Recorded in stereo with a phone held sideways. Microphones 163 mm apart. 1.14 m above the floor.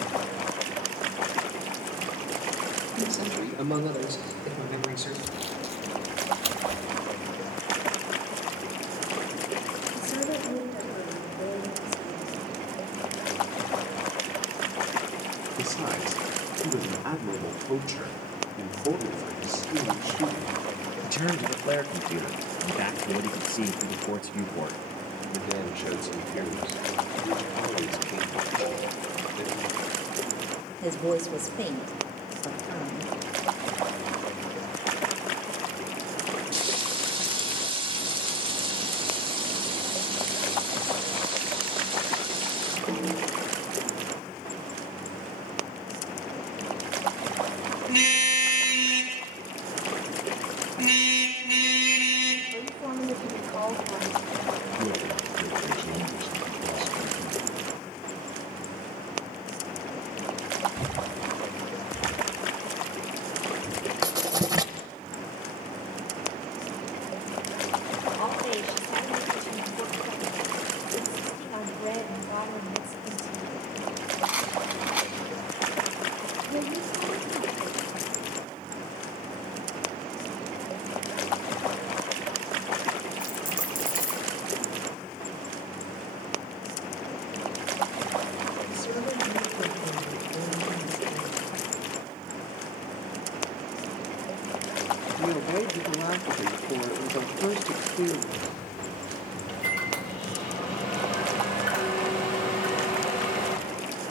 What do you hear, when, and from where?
3.0 s a man speaking: 40° right (ahead or behind), 2.5 m; by 5.1 s 65° right (ahead or behind), 4 m
5.2 s sawing: 40° right (ahead or behind), 0.9 m
9.9 s a woman speaking: 85° left, 9.5 m
15.6 s a man speaking: 20° right (ahead or behind), 2 m
21.0 s a man speaking: 60° left (ahead or behind), 1.3 m
25.2 s a man speaking: 80° left, 3 m
28.6 s a cowbell: 40° right (ahead or behind), 5.5 m
30.8 s a woman speaking: 15° left (ahead or behind), 2 m
36.5 s frying: 30° right (ahead or behind), 1.2 m
42.9 s a snare drum: 5° right (ahead or behind), 5 m
47.9 s a car horn: 25° right (ahead or behind), 5 m
52.5 s a woman speaking: 10° left (ahead or behind), 3 m
54.8 s a man speaking: 65° right (ahead or behind), 6 m
60.8 s breathing: 40° left (ahead or behind), 1.8 m
64.0 s writing: 20° right (ahead or behind), 0.9 m
68.2 s a woman speaking: 45° left (ahead or behind), 4 m
74.2 s a rattle: 10° right (ahead or behind), 2 m
76.5 s a woman speaking: 60° right (ahead or behind), 1.1 m
83.2 s a dropped coin: 55° left (ahead or behind), 2.5 m
88.7 s a woman speaking: 70° left (ahead or behind), 5 m
95.2 s a woman speaking: 40° left (ahead or behind), 1.2 m
98.3 s a microwave: 55° left (ahead or behind), 5.5 m